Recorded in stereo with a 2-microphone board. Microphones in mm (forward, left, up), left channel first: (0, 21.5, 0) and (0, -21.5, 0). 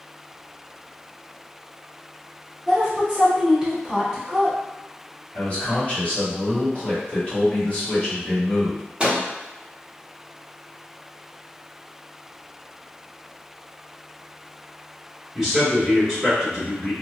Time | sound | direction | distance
2.7 | a woman speaking | 15° right (ahead or behind) | 0.9 m
5.3 | a man speaking | 30° left (ahead or behind) | 1.3 m
9.0 | a microwave | 25° right (ahead or behind) | 0.7 m
15.3 | a man speaking | 15° right (ahead or behind) | 1.4 m